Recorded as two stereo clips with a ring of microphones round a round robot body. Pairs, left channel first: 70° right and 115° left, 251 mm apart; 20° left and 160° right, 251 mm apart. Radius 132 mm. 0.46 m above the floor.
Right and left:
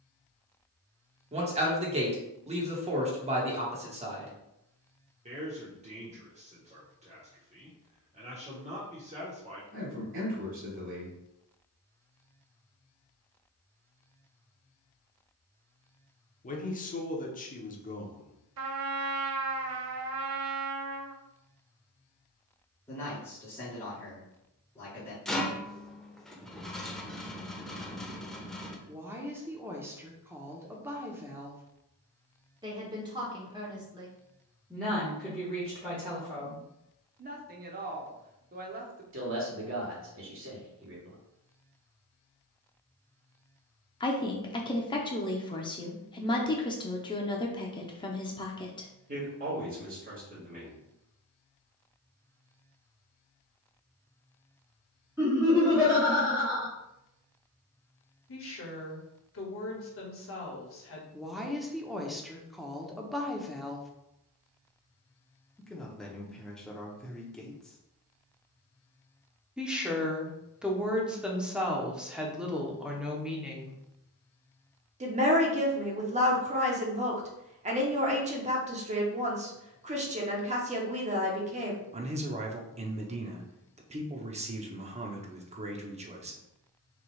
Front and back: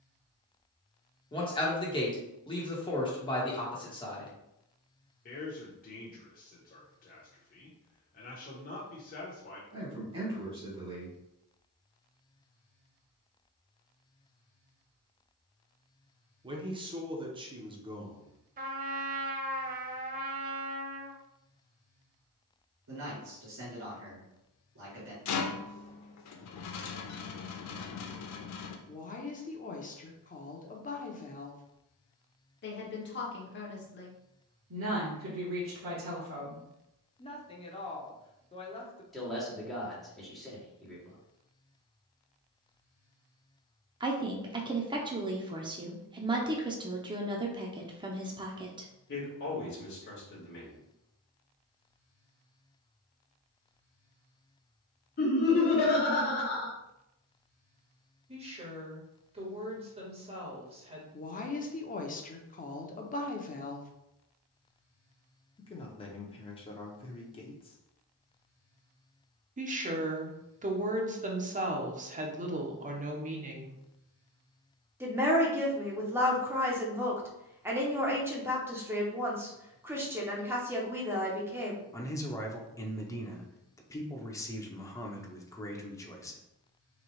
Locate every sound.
1.3 s a man speaking: 75° left, 1.2 m
5.2 s a man speaking: 60° left, 1.1 m
9.7 s a man speaking: 130° left, 2 m
16.4 s a man speaking: 100° right, 0.8 m
18.6 s a trumpet: 145° left, 0.7 m
22.9 s a man speaking: 145° right, 2 m
25.2 s a rattle: 20° left, 0.7 m
28.9 s a woman speaking: 40° left, 0.8 m
32.6 s a woman speaking: 45° left, 1.0 m
34.7 s a woman speaking: 150° right, 1.4 m
37.2 s a woman speaking: 80° left, 0.9 m
39.1 s a man speaking: 110° left, 1.9 m
44.0 s a woman speaking: 110° right, 0.7 m
49.1 s a man speaking: 60° left, 2 m
55.2 s laughter: 40° left, 1.6 m
58.3 s a woman speaking: 95° right, 1.7 m
61.1 s a woman speaking: 25° left, 0.7 m
65.6 s a man speaking: 15° left, 0.8 m
69.6 s a woman speaking: 165° right, 0.9 m
75.0 s a woman speaking: 135° left, 1.0 m
81.9 s a man speaking: 85° left, 0.7 m